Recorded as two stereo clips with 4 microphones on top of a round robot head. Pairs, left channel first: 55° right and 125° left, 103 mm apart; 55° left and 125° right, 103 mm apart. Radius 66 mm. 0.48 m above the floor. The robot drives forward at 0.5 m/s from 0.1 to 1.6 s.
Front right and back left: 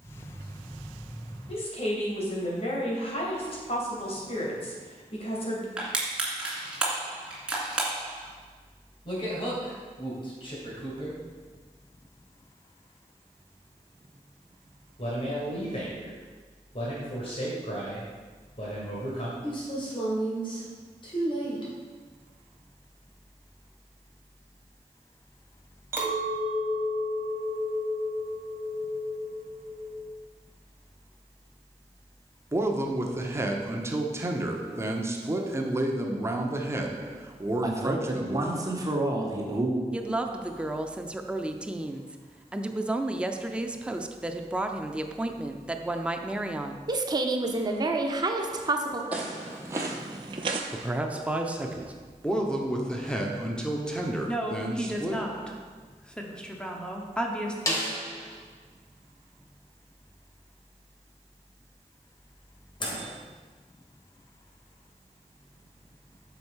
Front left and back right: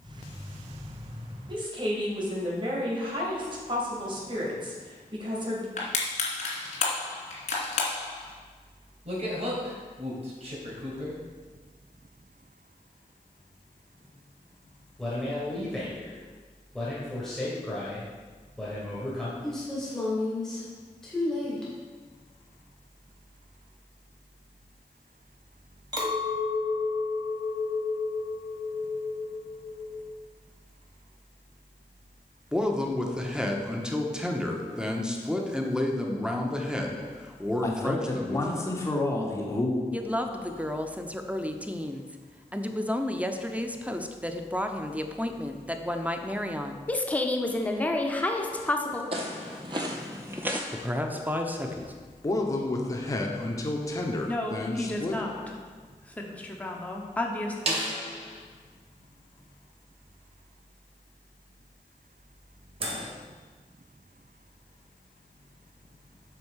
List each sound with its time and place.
1.5 s a woman speaking: 80° right, 2.5 m; by 5.7 s 85° right, 2.5 m
5.8 s crushing: 40° left, 2.5 m
9.1 s a man speaking: 100° right, 3 m
15.0 s a man speaking: 30° right, 1.9 m
19.4 s a woman speaking: 25° right, 2.5 m
25.9 s a clink: 170° right, 2.0 m
32.5 s a man speaking: 160° left, 1.1 m
37.6 s a man speaking: 95° left, 1.6 m
39.9 s a woman speaking: 175° right, 0.7 m
46.9 s a woman speaking: 125° left, 1.1 m
49.1 s footsteps: 160° right, 1.3 m; by 50.6 s 160° left, 0.8 m
50.7 s a man speaking: 175° right, 0.8 m
52.2 s a man speaking: 20° left, 1.1 m
54.3 s a woman speaking: 5° left, 1.2 m
57.7 s a snare drum: 115° right, 3 m
62.8 s a microwave: 100° right, 1.8 m